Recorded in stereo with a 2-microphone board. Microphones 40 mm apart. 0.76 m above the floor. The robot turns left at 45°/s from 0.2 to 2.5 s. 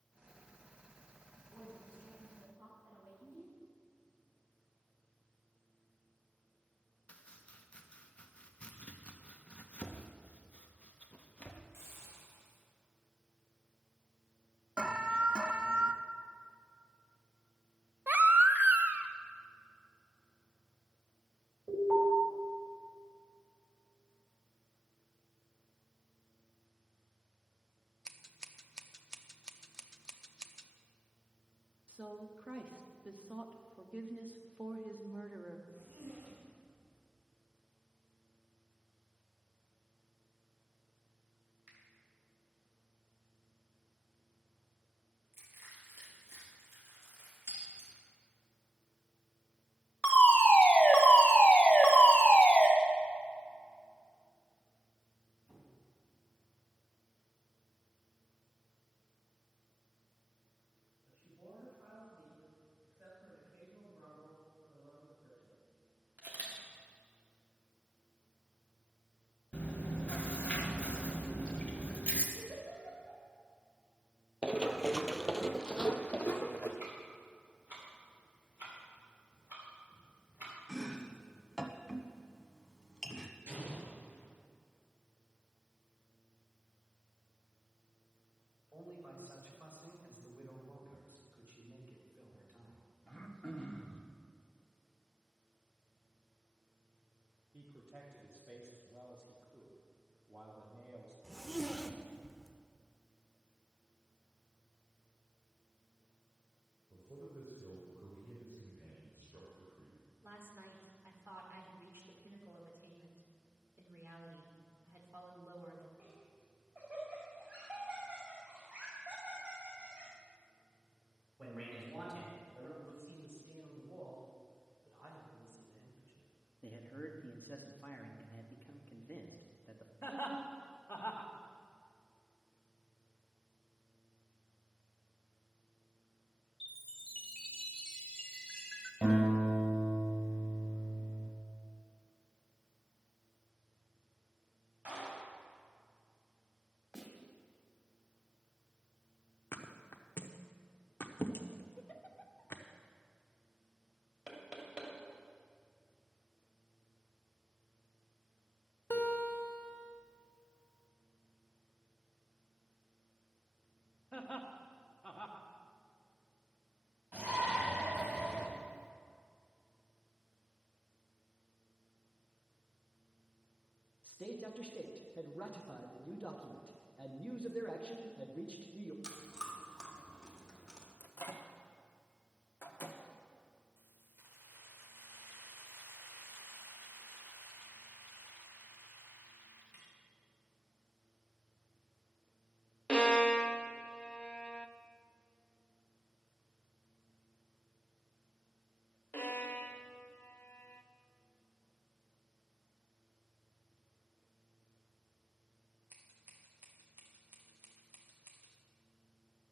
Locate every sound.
1.5 s a woman speaking: 20° right, 5 m; by 3.6 s 65° right, 5 m
7.1 s chopping: 30° left (ahead or behind), 0.9 m
11.7 s a hiss: 75° right (ahead or behind), 3.5 m
14.8 s an alarm: 20° right (ahead or behind), 0.5 m
18.1 s a baby crying: 40° right (ahead or behind), 0.5 m
21.7 s an alarm: 50° right (ahead or behind), 4.5 m
28.1 s scissors: 15° left (ahead or behind), 0.7 m
31.9 s a woman speaking: 25° right (ahead or behind), 1.1 m
35.7 s a zipper: 60° right (ahead or behind), 3 m
41.7 s a finger snap: 45° right (ahead or behind), 2.5 m
45.3 s crushing: 60° right (ahead or behind), 5 m
47.5 s breaking glass: 70° right (ahead or behind), 2.5 m
50.0 s a fire alarm: 25° left (ahead or behind), 2.0 m
55.5 s a squeak: 40° right (ahead or behind), 2.5 m
61.0 s a woman speaking: 40° right (ahead or behind), 4.5 m
66.2 s a camera shutter: 45° right (ahead or behind), 1.9 m
69.5 s chewing: 30° left (ahead or behind), 1.7 m
72.3 s a giggle: 70° right (ahead or behind), 4 m
74.4 s running footsteps: 25° right (ahead or behind), 0.8 m; by 76.7 s 35° left (ahead or behind), 1.4 m
76.8 s ticking: 50° right (ahead or behind), 3 m
80.7 s chopping: 15° left (ahead or behind), 0.8 m
83.5 s an explosion: 80° right, 4 m
88.7 s a man speaking: 45° right (ahead or behind), 3 m
93.1 s throat clearing: 25° left (ahead or behind), 1.2 m
97.5 s a man speaking: 45° right (ahead or behind), 1.6 m
101.2 s a zipper: centre (ahead or behind), 0.8 m
106.9 s a man speaking: 75° right (ahead or behind), 3.5 m
110.2 s a woman speaking: 60° right (ahead or behind), 2 m
116.0 s laughter: 30° right (ahead or behind), 3 m
121.4 s a man speaking: 25° right (ahead or behind), 3 m
122.8 s a woman speaking: 65° right (ahead or behind), 3 m
126.6 s a man speaking: 40° left (ahead or behind), 1.2 m
130.0 s laughter: 60° left (ahead or behind), 1.6 m
136.6 s a chime: 15° left (ahead or behind), 1.4 m
139.0 s a guitar: 20° right (ahead or behind), 5 m
144.8 s a clap: 30° right (ahead or behind), 4 m
146.9 s a snare drum: 10° right (ahead or behind), 2.5 m
149.5 s a thud: 50° left (ahead or behind), 0.8 m
151.8 s a giggle: 30° left (ahead or behind), 0.9 m
154.3 s knocking: 25° right (ahead or behind), 2 m
158.9 s a guitar: 50° left (ahead or behind), 1.5 m
164.1 s laughter: 30° left (ahead or behind), 1.3 m
167.1 s a shout: 50° right (ahead or behind), 5 m
174.0 s a man speaking: 25° left (ahead or behind), 1.1 m
179.0 s chewing: 15° right (ahead or behind), 1.8 m
181.0 s a microwave: 55° left (ahead or behind), 0.9 m
183.8 s keys jangling: 70° right (ahead or behind), 1.6 m
189.7 s a snare drum: 55° right (ahead or behind), 3 m
192.9 s a violin: 25° left (ahead or behind), 0.6 m
199.1 s a violin: 50° left (ahead or behind), 1.0 m
205.9 s scissors: 45° right (ahead or behind), 1.7 m